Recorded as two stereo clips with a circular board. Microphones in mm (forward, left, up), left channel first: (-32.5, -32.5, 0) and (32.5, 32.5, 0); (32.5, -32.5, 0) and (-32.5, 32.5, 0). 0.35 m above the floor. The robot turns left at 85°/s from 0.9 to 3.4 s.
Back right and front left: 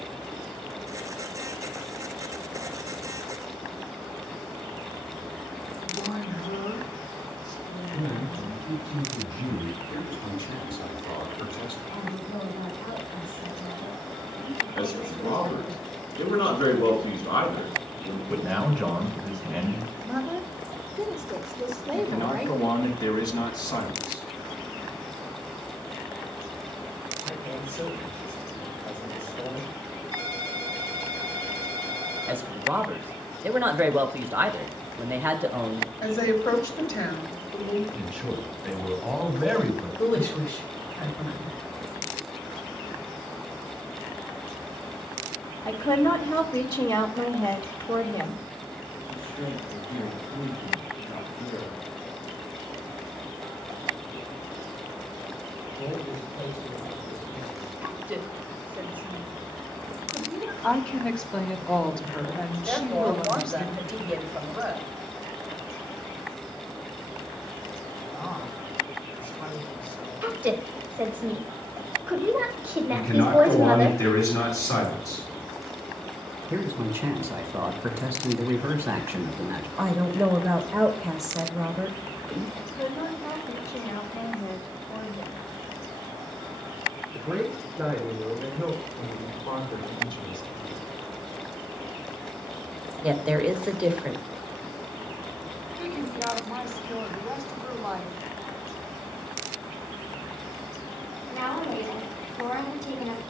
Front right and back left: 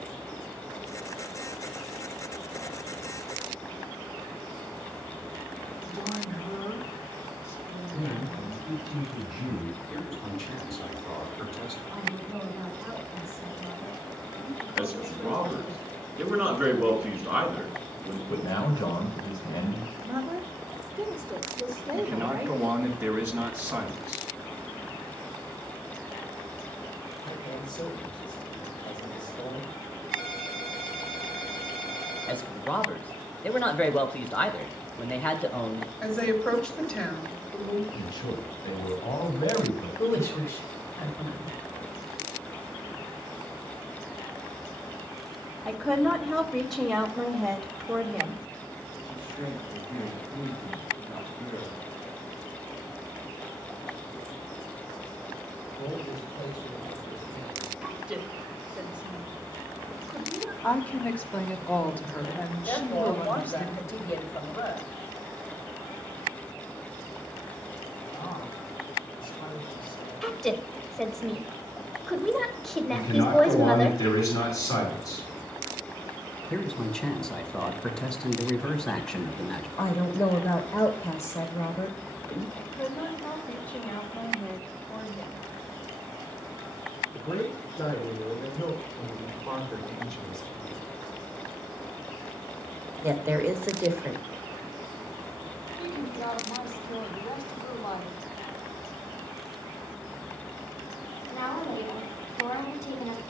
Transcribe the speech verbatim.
And completely legitimate airplane transit fraud protest. That's just Robert. They were not very well pleased either. But now John is managing. Mother, fiddlesticks, this slave. You cannot right? go on if there is not silence. As for Robert, they were not very well pleased either when they had to own. As they approached the town, in short, they were all very foolish. I could not help reaching out my head toward him. I can explain it all to her, and she will understand. From the road. Captain, said Smear, could we not kidnap these boys, Mother? If there is not silence. Here is my chance, I thought, for testing the reverse action of the magic. I don't know about outcasts, said Robert. I could not help reaching out my head toward him. The great dining room and milk can be offered to each of us. Yet there is a difference. You can be out of my skill the rest of your life. An hour later, Flora had taken up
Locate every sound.
5.8 s a woman speaking: 105° right, 3 m
7.9 s a man speaking: 140° right, 3 m
9.9 s a man speaking: 135° right, 5 m
11.9 s a woman speaking: 140° right, 4 m
14.8 s a man speaking: 150° right, 4 m
18.3 s a man speaking: 55° right, 1.7 m
20.0 s a woman speaking: 115° left, 1.1 m
21.9 s a man speaking: 165° right, 2.5 m
27.2 s a man speaking: 65° right, 4.5 m
30.1 s a ringtone: 130° right, 4 m
32.3 s a man speaking: 10° left, 0.9 m
36.0 s a woman speaking: 120° right, 2.0 m
37.9 s a man speaking: 50° right, 2.5 m
40.0 s a woman speaking: 80° right, 1.6 m
45.6 s a woman speaking: 135° right, 1.8 m
49.0 s a man speaking: 115° right, 3.5 m
55.8 s a man speaking: 90° right, 5 m
57.8 s a woman speaking: 75° left, 1.0 m
60.6 s a woman speaking: 75° right, 0.8 m
62.7 s a woman speaking: 40° right, 1.6 m
68.1 s a man speaking: 60° right, 4 m
70.2 s a woman speaking: 35° left, 1.0 m
72.9 s a man speaking: 90° right, 4 m
76.5 s a man speaking: 25° left, 1.1 m
79.8 s a woman speaking: 40° right, 1.2 m
82.5 s a woman speaking: 105° right, 1.2 m
87.1 s a man speaking: 35° right, 1.8 m
89.0 s a woman speaking: 130° right, 5 m
93.0 s a woman speaking: 105° left, 1.0 m
95.8 s a woman speaking: 50° right, 2 m
101.3 s a woman speaking: 95° right, 3 m